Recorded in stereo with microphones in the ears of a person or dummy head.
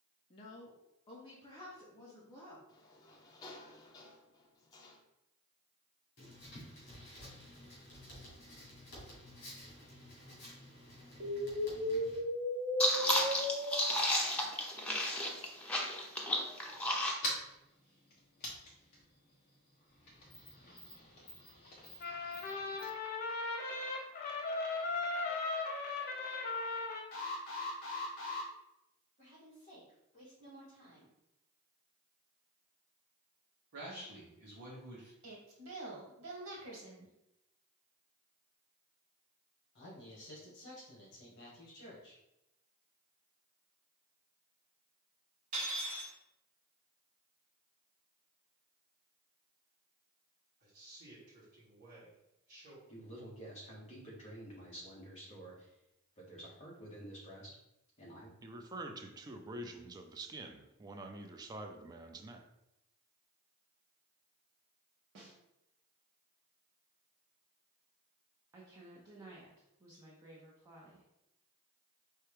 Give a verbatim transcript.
No, only perhaps it wasn't loud. It's Bill. Bill Neckerson. I'm the assistant sexton at Saint Matthew's Church. You little guessed how deep it drained my slender store, but there's a heart within this breast, and I... He referred to two abrasions of the skin, one on either side of the man's neck. "I cannot deny it," was my grave reply.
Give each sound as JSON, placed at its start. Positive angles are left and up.
{"t": 0.3, "sound": "a woman speaking", "side_deg": 25, "distance_m": 0.6}
{"t": 2.7, "sound": "a sliding door", "side_deg": 20, "distance_m": 0.6}
{"t": 6.2, "sound": "writing", "side_deg": 50, "distance_m": 2.0}
{"t": 11.2, "sound": "an explosion", "side_deg": -60, "distance_m": 2.0}
{"t": 12.8, "sound": "chewing", "side_deg": 5, "distance_m": 0.7}
{"t": 17.2, "sound": "a sliding door", "side_deg": 20, "distance_m": 0.7}
{"t": 22.0, "sound": "a trumpet", "side_deg": 50, "distance_m": 0.5}
{"t": 27.1, "sound": "an alarm", "side_deg": 40, "distance_m": 1.1}
{"t": 29.2, "sound": "a woman speaking", "side_deg": 40, "distance_m": 2.5}
{"t": 33.7, "sound": "a man speaking", "side_deg": -50, "distance_m": 1.7}
{"t": 35.2, "sound": "a woman speaking", "side_deg": -75, "distance_m": 1.9}
{"t": 39.8, "sound": "a man speaking", "side_deg": 60, "distance_m": 1.8}
{"t": 45.5, "sound": "cutlery clinking", "side_deg": -35, "distance_m": 1.4}
{"t": 50.6, "sound": "a man speaking", "side_deg": -50, "distance_m": 2.0}
{"t": 52.9, "sound": "a man speaking", "side_deg": 35, "distance_m": 1.5}
{"t": 58.4, "sound": "a man speaking", "side_deg": -20, "distance_m": 0.5}
{"t": 65.2, "sound": "a snare drum", "side_deg": -50, "distance_m": 1.2}
{"t": 68.5, "sound": "a woman speaking", "side_deg": -15, "distance_m": 0.7}